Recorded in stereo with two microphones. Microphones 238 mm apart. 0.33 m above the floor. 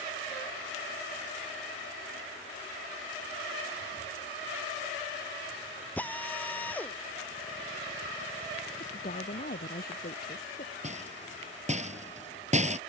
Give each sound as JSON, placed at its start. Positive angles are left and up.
{"t": 6.0, "sound": "a drill", "side_deg": 5}
{"t": 8.8, "sound": "a woman speaking", "side_deg": 40}
{"t": 10.8, "sound": "a rattle", "side_deg": -30}